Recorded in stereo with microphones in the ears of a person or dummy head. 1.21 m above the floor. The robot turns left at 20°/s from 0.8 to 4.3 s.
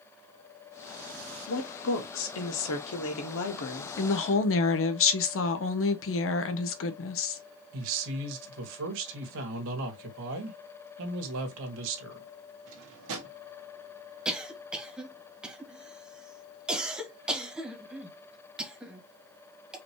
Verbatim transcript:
What books in the circulating library? In the whole narrative, she saw only Pierre and his goodness. He seized the first he found unoccupied and was left undisturbed.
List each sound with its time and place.
1.5 s a woman speaking: 115° left, 1.6 m; by 3.9 s 70° left, 1.6 m
4.0 s a woman speaking: 60° left (ahead or behind), 0.9 m; by 7.4 s 65° left (ahead or behind), 0.9 m
7.7 s a man speaking: 75° right (ahead or behind), 2 m
12.7 s a drawer: 70° right (ahead or behind), 1.6 m
14.2 s a cough: 5° right (ahead or behind), 1.5 m